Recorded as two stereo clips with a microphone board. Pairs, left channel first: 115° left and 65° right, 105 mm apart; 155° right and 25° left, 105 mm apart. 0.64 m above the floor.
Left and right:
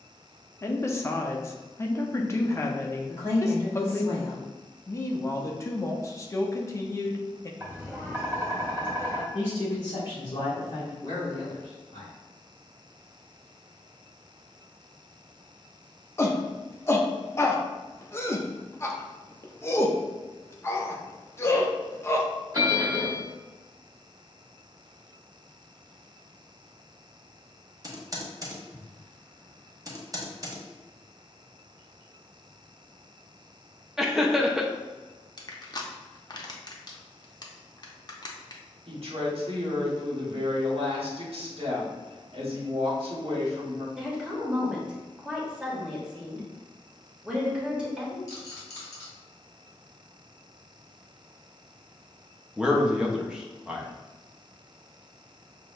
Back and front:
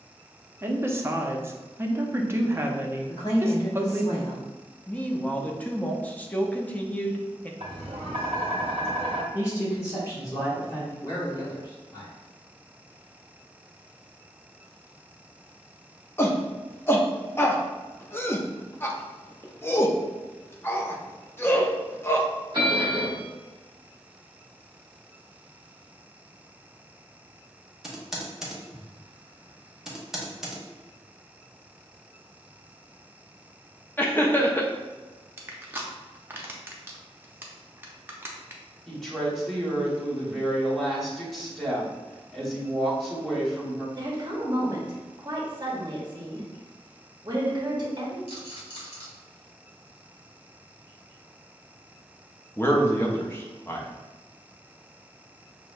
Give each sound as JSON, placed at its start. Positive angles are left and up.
{"t": 0.6, "sound": "a woman speaking", "azimuth_deg": 70, "distance_m": 0.6}
{"t": 3.1, "sound": "a woman speaking", "azimuth_deg": 165, "distance_m": 1.4}
{"t": 4.9, "sound": "a man speaking", "azimuth_deg": 140, "distance_m": 0.5}
{"t": 7.6, "sound": "tapping", "azimuth_deg": 0, "distance_m": 1.2}
{"t": 9.3, "sound": "a man speaking", "azimuth_deg": 150, "distance_m": 1.5}
{"t": 11.0, "sound": "a man speaking", "azimuth_deg": 155, "distance_m": 1.6}
{"t": 16.2, "sound": "a shout", "azimuth_deg": 155, "distance_m": 0.6}
{"t": 22.5, "sound": "a bell", "azimuth_deg": -15, "distance_m": 1.3}
{"t": 27.8, "sound": "typing on a keyboard", "azimuth_deg": -60, "distance_m": 0.8}
{"t": 34.0, "sound": "laughter", "azimuth_deg": -145, "distance_m": 0.6}
{"t": 35.4, "sound": "crushing", "azimuth_deg": 85, "distance_m": 0.6}
{"t": 38.9, "sound": "a woman speaking", "azimuth_deg": -70, "distance_m": 1.3}
{"t": 44.0, "sound": "a woman speaking", "azimuth_deg": 10, "distance_m": 1.1}
{"t": 48.3, "sound": "a rattle", "azimuth_deg": 170, "distance_m": 1.8}
{"t": 52.6, "sound": "a man speaking", "azimuth_deg": -140, "distance_m": 0.6}